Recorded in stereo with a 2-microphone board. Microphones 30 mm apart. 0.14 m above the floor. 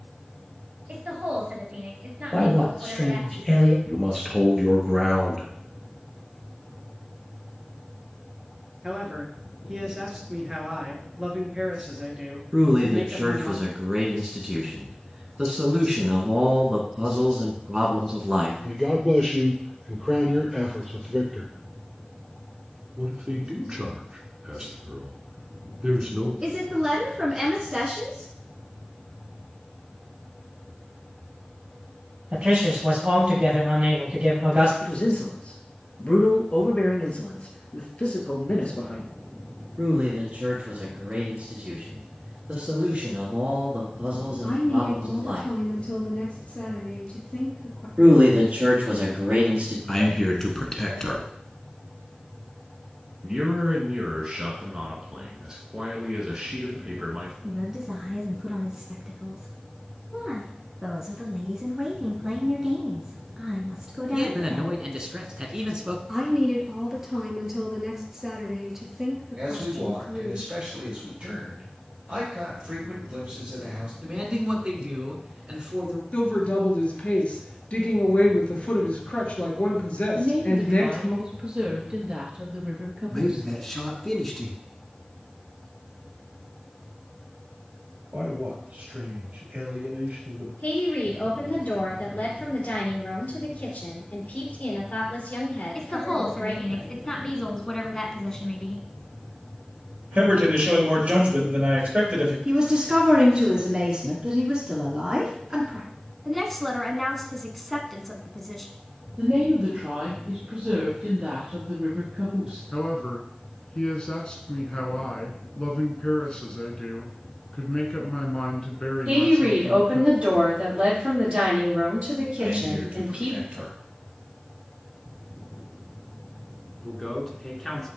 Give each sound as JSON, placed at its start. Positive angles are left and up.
{"t": 0.9, "sound": "a woman speaking", "side_deg": -60, "distance_m": 3.0}
{"t": 2.3, "sound": "a man speaking", "side_deg": 5, "distance_m": 3.0}
{"t": 3.9, "sound": "a man speaking", "side_deg": -5, "distance_m": 2.0}
{"t": 8.8, "sound": "a man speaking", "side_deg": -20, "distance_m": 2.0}
{"t": 12.5, "sound": "a man speaking", "side_deg": -15, "distance_m": 1.4}
{"t": 18.6, "sound": "a man speaking", "side_deg": 0, "distance_m": 4.0}
{"t": 23.0, "sound": "a man speaking", "side_deg": -30, "distance_m": 2.0}
{"t": 26.4, "sound": "a woman speaking", "side_deg": -15, "distance_m": 1.3}
{"t": 32.3, "sound": "a man speaking", "side_deg": -45, "distance_m": 4.5}
{"t": 34.8, "sound": "a man speaking", "side_deg": 45, "distance_m": 2.5}
{"t": 39.8, "sound": "a man speaking", "side_deg": -50, "distance_m": 2.0}
{"t": 44.4, "sound": "a woman speaking", "side_deg": 45, "distance_m": 2.5}
{"t": 48.0, "sound": "a man speaking", "side_deg": -65, "distance_m": 3.0}
{"t": 49.9, "sound": "a man speaking", "side_deg": 15, "distance_m": 1.2}
{"t": 53.2, "sound": "a man speaking", "side_deg": -25, "distance_m": 1.6}
{"t": 57.4, "sound": "a woman speaking", "side_deg": -10, "distance_m": 1.2}
{"t": 64.1, "sound": "a man speaking", "side_deg": -30, "distance_m": 1.2}
{"t": 66.1, "sound": "a woman speaking", "side_deg": -10, "distance_m": 2.5}
{"t": 69.4, "sound": "a man speaking", "side_deg": -40, "distance_m": 4.5}
{"t": 74.0, "sound": "a man speaking", "side_deg": -30, "distance_m": 2.0}
{"t": 76.1, "sound": "a woman speaking", "side_deg": 45, "distance_m": 2.5}
{"t": 80.2, "sound": "a woman speaking", "side_deg": -30, "distance_m": 2.5}
{"t": 83.1, "sound": "a man speaking", "side_deg": 10, "distance_m": 1.9}
{"t": 88.1, "sound": "a man speaking", "side_deg": -55, "distance_m": 4.0}
{"t": 90.6, "sound": "a woman speaking", "side_deg": 65, "distance_m": 3.5}
{"t": 95.8, "sound": "a woman speaking", "side_deg": 20, "distance_m": 1.2}
{"t": 100.2, "sound": "a man speaking", "side_deg": -50, "distance_m": 2.5}
{"t": 102.5, "sound": "a woman speaking", "side_deg": -25, "distance_m": 2.0}
{"t": 106.2, "sound": "a woman speaking", "side_deg": 5, "distance_m": 1.0}
{"t": 109.2, "sound": "a woman speaking", "side_deg": -30, "distance_m": 3.0}
{"t": 112.7, "sound": "a man speaking", "side_deg": 35, "distance_m": 1.2}
{"t": 119.1, "sound": "a woman speaking", "side_deg": -45, "distance_m": 4.0}
{"t": 122.4, "sound": "a man speaking", "side_deg": -50, "distance_m": 4.0}
{"t": 126.8, "sound": "a man speaking", "side_deg": 10, "distance_m": 2.0}